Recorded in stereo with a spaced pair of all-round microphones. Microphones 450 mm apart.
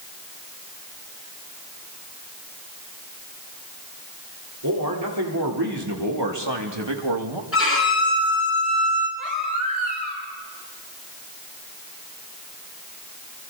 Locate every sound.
4.6 s a man speaking: 50° right (ahead or behind), 4 m; by 7.4 s 70° right (ahead or behind), 1.9 m
7.5 s a violin: 25° left (ahead or behind), 6.5 m
9.2 s a baby crying: 65° right (ahead or behind), 5 m